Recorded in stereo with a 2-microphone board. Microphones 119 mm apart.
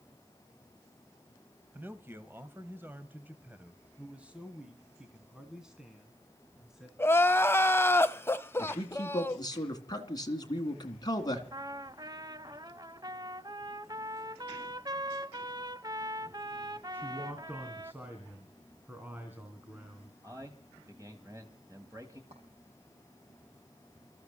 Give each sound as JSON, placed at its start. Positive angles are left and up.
{"t": 1.7, "sound": "a man speaking", "side_deg": -20, "distance_m": 1.1}
{"t": 7.0, "sound": "crying", "side_deg": 20, "distance_m": 0.6}
{"t": 8.6, "sound": "a man speaking", "side_deg": 35, "distance_m": 2.0}
{"t": 11.5, "sound": "a trumpet", "side_deg": -35, "distance_m": 0.6}
{"t": 16.9, "sound": "a man speaking", "side_deg": -15, "distance_m": 2.5}
{"t": 20.2, "sound": "a man speaking", "side_deg": -25, "distance_m": 1.8}
{"t": 22.3, "sound": "a clink", "side_deg": -75, "distance_m": 5.5}